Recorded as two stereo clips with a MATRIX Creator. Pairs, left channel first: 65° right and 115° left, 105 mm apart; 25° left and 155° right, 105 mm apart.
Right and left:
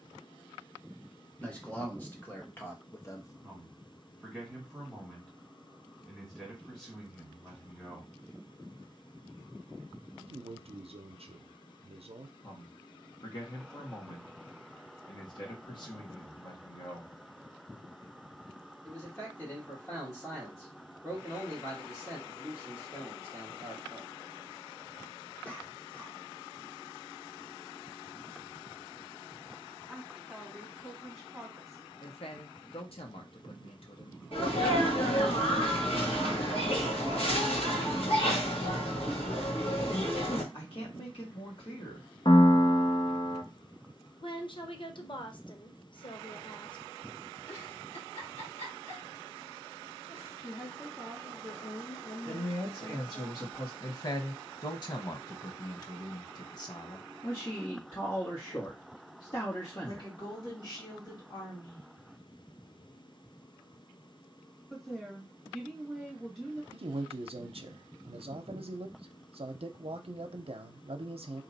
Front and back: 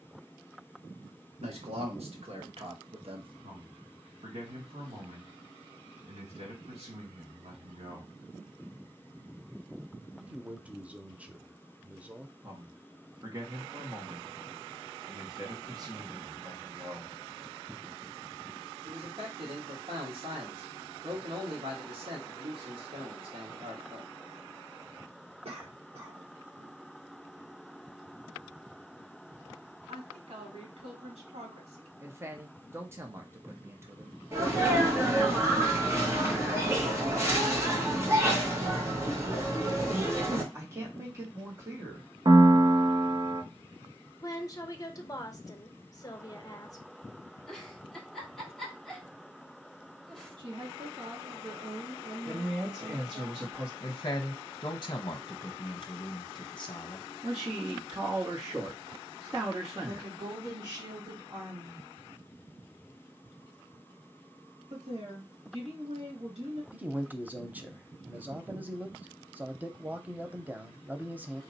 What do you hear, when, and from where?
1.4 s a man speaking: 145° right, 1.7 m; by 3.3 s 125° right, 0.8 m
3.4 s a man speaking: 155° right, 1.9 m
10.2 s a man speaking: 125° left, 0.5 m
12.4 s a man speaking: 110° right, 1.5 m
18.9 s a man speaking: 135° right, 1.6 m
25.4 s a cough: 145° right, 1.2 m
29.9 s a woman speaking: 155° right, 1.8 m
32.0 s a man speaking: 90° right, 0.7 m
34.3 s a sneeze: 90° right, 1.2 m
40.5 s a woman speaking: 95° right, 1.8 m
42.2 s a piano: 110° right, 0.6 m
44.2 s a woman speaking: 30° right, 0.7 m
47.5 s a giggle: 65° right, 1.5 m
50.4 s a woman speaking: 120° right, 1.4 m
52.2 s a woman speaking: 115° right, 1.6 m
53.8 s a man speaking: 20° right, 0.9 m
57.2 s a man speaking: 100° right, 1.8 m
59.8 s a woman speaking: 110° right, 2.5 m
64.7 s a woman speaking: 155° right, 1.5 m
66.7 s a man speaking: 130° left, 0.7 m